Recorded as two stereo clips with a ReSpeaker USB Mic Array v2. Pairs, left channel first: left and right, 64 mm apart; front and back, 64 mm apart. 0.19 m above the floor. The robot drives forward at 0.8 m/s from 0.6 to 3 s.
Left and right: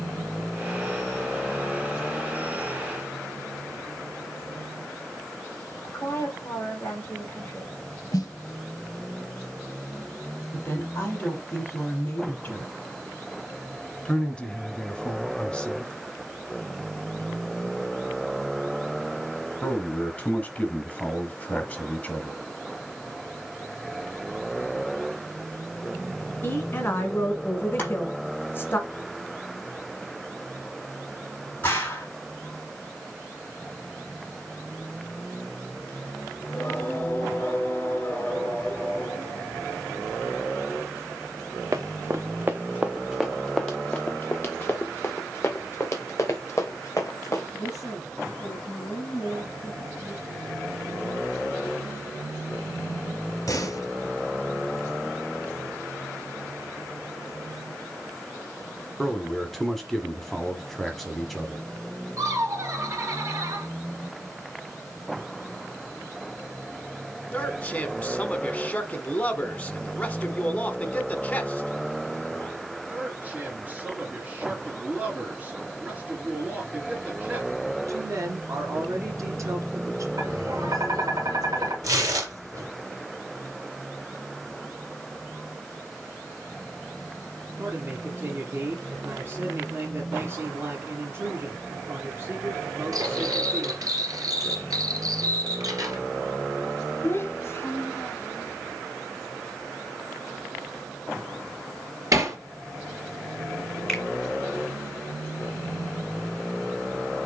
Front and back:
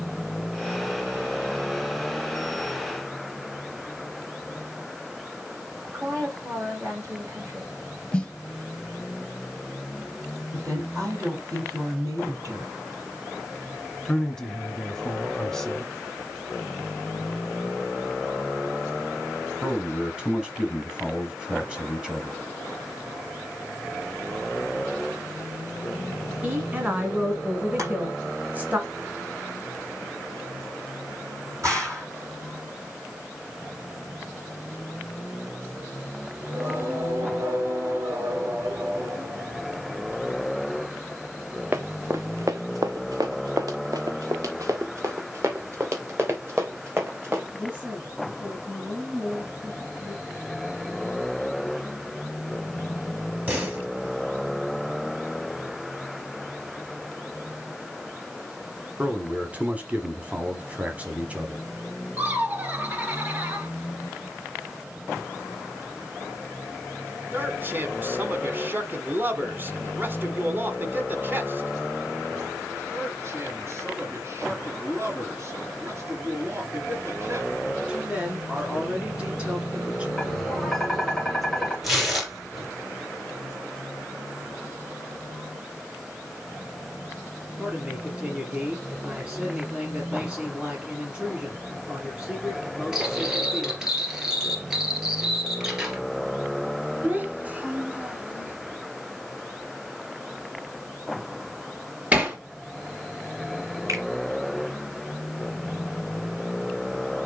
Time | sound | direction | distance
5.8 | a woman speaking | 145° left | 4.5 m
8.1 | a snare drum | 75° left | 0.5 m
10.5 | a woman speaking | 145° left | 4.5 m
14.1 | a man speaking | 60° left | 1.2 m
19.6 | a man speaking | 120° left | 1.6 m
26.4 | a woman speaking | 125° left | 1.6 m
27.8 | chopping | 150° left | 4 m
31.6 | a gunshot | 145° left | 4.5 m
36.4 | singing | 145° left | 1.9 m
41.7 | running footsteps | 125° right | 1.3 m
47.5 | a woman speaking | 120° left | 3 m
53.5 | a door slam | 120° left | 2.5 m
59.0 | a man speaking | 170° left | 1.1 m
62.2 | laughter | 125° right | 3 m
67.3 | a man speaking | 145° left | 1.3 m
72.9 | a man speaking | 150° right | 2.5 m
77.9 | a woman speaking | 110° right | 2 m
80.2 | tapping | 90° right | 1.9 m
81.8 | tearing paper | 95° right | 2.5 m
87.6 | a man speaking | 115° right | 1.4 m
92.9 | cutlery clinking | 100° right | 2.0 m
97.0 | a child speaking | 125° left | 1.1 m
102.1 | hammering | 115° right | 3.5 m
103.9 | a finger snap | 170° left | 3 m